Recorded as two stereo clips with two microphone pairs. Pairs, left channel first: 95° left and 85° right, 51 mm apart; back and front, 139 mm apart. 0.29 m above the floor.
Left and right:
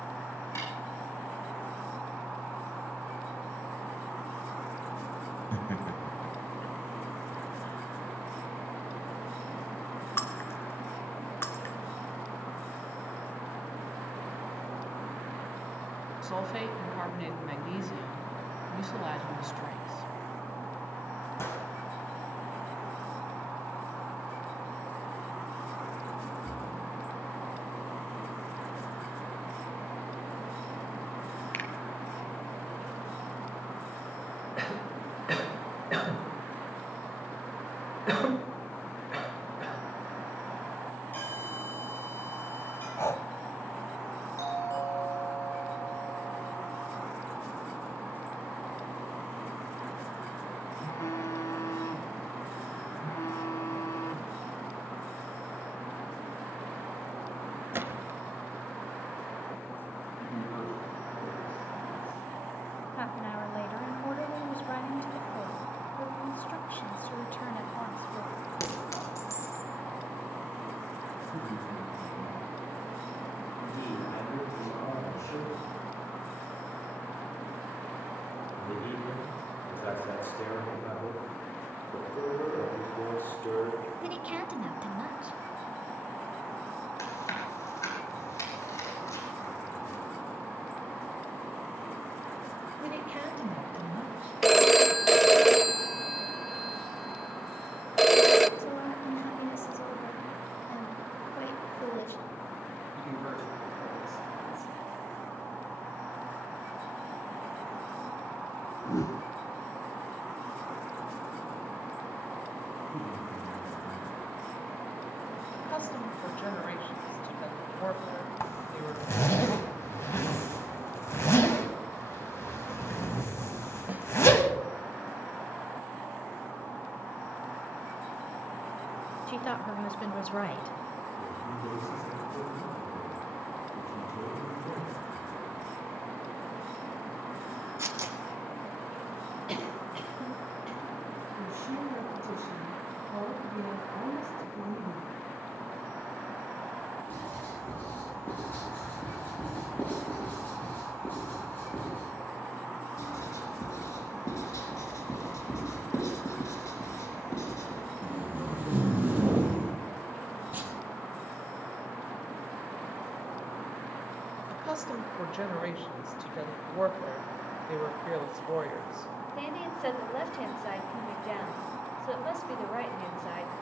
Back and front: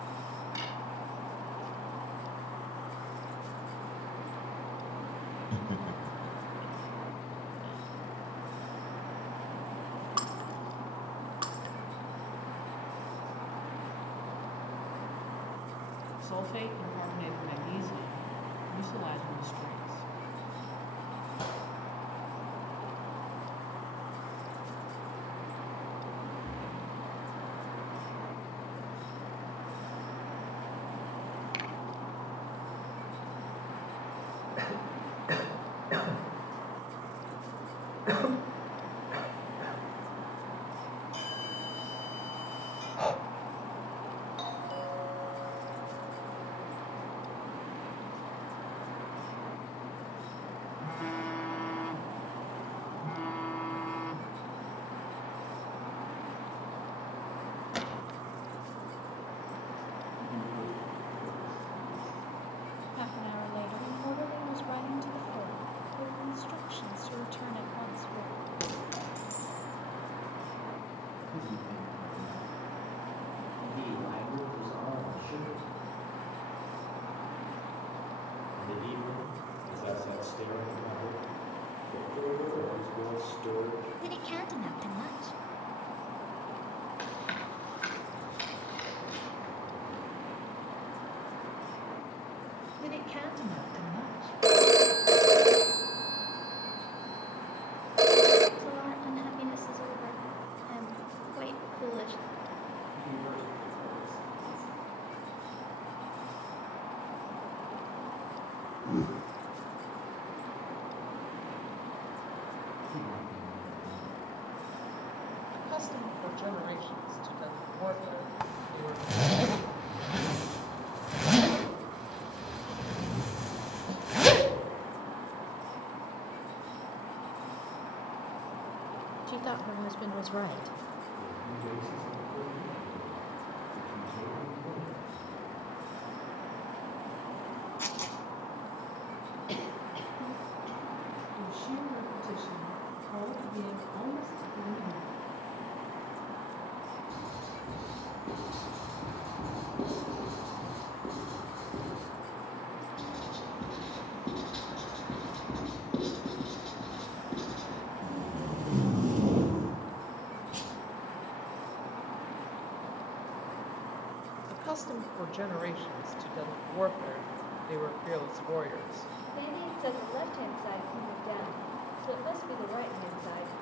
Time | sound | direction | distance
0.6 | a snare drum | 65° left | 9.5 m
5.5 | laughter | 135° left | 1.3 m
10.2 | breaking glass | 55° left | 1.2 m
16.2 | a woman speaking | 160° right | 1.7 m
21.4 | a gunshot | 125° left | 4 m
26.4 | a splash | 90° left | 2.5 m
31.5 | a finger snap | 50° left | 1.2 m
34.6 | a cough | 10° right | 1.5 m
41.1 | a bell | 40° left | 8 m
43.0 | breathing | 95° left | 0.6 m
44.4 | a doorbell | 80° left | 9.5 m
50.8 | a phone buzzing | 100° left | 0.6 m
57.7 | a gunshot | 85° right | 0.6 m
60.2 | a man speaking | 40° left | 3.5 m
63.0 | a woman speaking | 150° left | 1.3 m
68.6 | a clink | 105° left | 4 m
71.3 | a man speaking | 100° right | 2.5 m
73.6 | a man speaking | 75° left | 10 m
78.6 | a man speaking | 140° left | 7.5 m
84.0 | a woman speaking | 100° right | 1.2 m
87.0 | chewing | 100° left | 5.5 m
92.8 | a woman speaking | 80° right | 1.4 m
94.4 | a phone ringing | 25° right | 0.5 m
98.6 | a woman speaking | 100° left | 1.2 m
103.0 | a man speaking | 5° left | 3.5 m
108.8 | a whoosh | 110° left | 0.5 m
112.9 | a man speaking | 30° left | 2.5 m
115.5 | a woman speaking | 45° left | 1.4 m
118.4 | a zipper | 85° left | 1.7 m
123.9 | a snare drum | 45° right | 0.7 m
129.3 | a woman speaking | 150° left | 1.0 m
131.2 | a man speaking | 80° left | 6 m
137.8 | tearing paper | 105° right | 1.8 m
139.5 | a cough | 160° right | 3 m
141.3 | a woman speaking | 55° right | 4.5 m
147.1 | writing | 45° left | 9.5 m
153.0 | writing | 95° left | 5 m
158.0 | tape being pulled | 30° right | 3 m
164.5 | a woman speaking | 95° right | 0.9 m
169.3 | a woman speaking | 175° left | 1.5 m